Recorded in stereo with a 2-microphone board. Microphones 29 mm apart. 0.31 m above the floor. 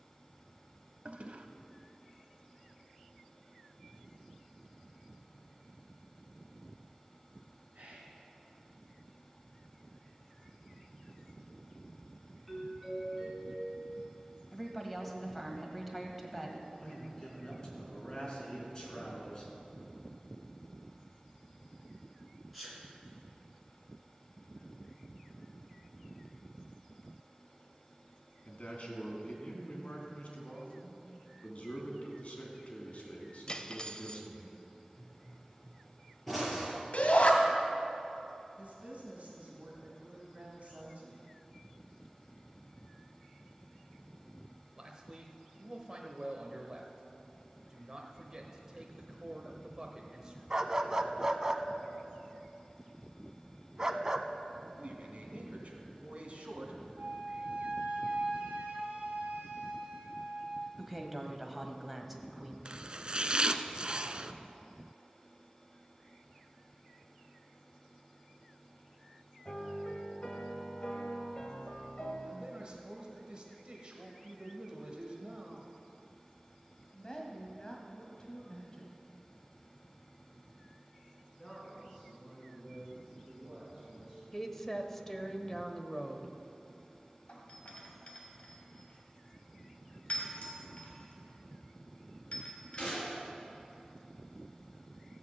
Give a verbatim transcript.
Everybody else in the farm had retired to bed. Might be giving up to the voracity of travelers. And that's your opinion? Remarked Mister Marvel, observant of the Secretary's face, and then addressing him. His business is working really rather slow today. Lastly, you will find a well on your left. Do not forget to take the cord of the bucket and leaving a handkerchief or a short. Bouquet darted a haughty glance at the Queen. And then I suppose that this ditch won't be the riddle it is now. Imagine that, what to imagine. Kate sat staring down the road.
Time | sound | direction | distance
1.1 | a toilet flushing | 55° right (ahead or behind) | 0.7 m
7.7 | whispering | 55° right (ahead or behind) | 3.5 m
12.5 | a doorbell | 5° left (ahead or behind) | 4.5 m
14.5 | a woman speaking | centre (ahead or behind) | 1.8 m
16.8 | a man speaking | 25° left (ahead or behind) | 4 m
22.5 | a sneeze | 5° left (ahead or behind) | 4.5 m
28.4 | a man speaking | 50° left (ahead or behind) | 3 m
33.5 | cutlery clinking | 35° left (ahead or behind) | 0.7 m
35.0 | a pop | centre (ahead or behind) | 5.5 m
36.9 | a shout | 55° left (ahead or behind) | 1.8 m
38.6 | a woman speaking | 55° right (ahead or behind) | 2 m
44.8 | a man speaking | 25° right (ahead or behind) | 1.0 m
50.5 | a dog barking | 25° right (ahead or behind) | 0.7 m
54.8 | a man speaking | 50° right (ahead or behind) | 2 m
57.0 | a flute | 55° right (ahead or behind) | 4 m
60.8 | a woman speaking | centre (ahead or behind) | 1.3 m
62.6 | chopping | 40° right (ahead or behind) | 0.5 m
69.5 | a piano | 40° left (ahead or behind) | 1.7 m
72.3 | a man speaking | 35° right (ahead or behind) | 1.4 m
76.9 | a woman speaking | 30° left (ahead or behind) | 1.4 m
81.4 | a man speaking | 10° left (ahead or behind) | 3 m
84.3 | a woman speaking | 15° left (ahead or behind) | 0.9 m
87.3 | a doorbell | 45° left (ahead or behind) | 2.5 m
92.8 | a gunshot | 35° left (ahead or behind) | 5 m